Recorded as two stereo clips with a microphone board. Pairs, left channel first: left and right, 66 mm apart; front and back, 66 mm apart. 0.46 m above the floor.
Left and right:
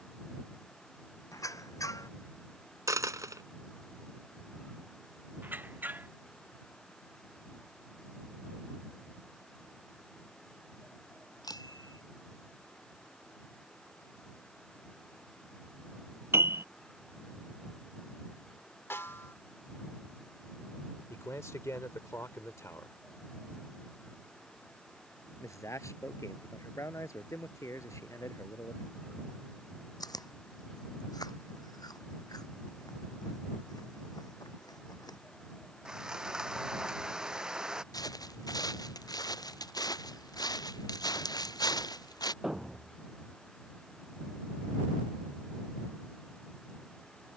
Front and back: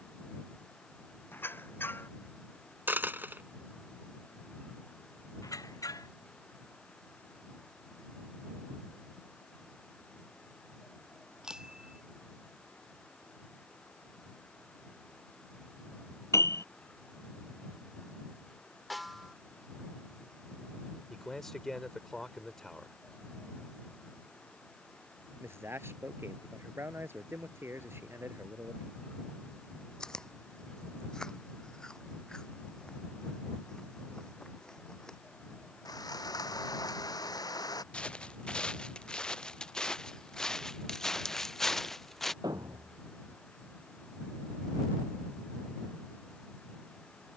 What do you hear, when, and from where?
1.3 s a squeak: 60° left
2.9 s a dropped coin: 120° right
5.4 s a squeak: 25° right
11.4 s a bicycle bell: 100° left
16.3 s a piano: 40° right
18.9 s a snare drum: 90° left
21.1 s a man speaking: 85° left
25.4 s a man speaking: 130° left
30.0 s chewing: 80° left
35.9 s sawing: 10° right
37.9 s footsteps: 75° left; by 42.3 s 85° left
42.4 s a thud: 175° right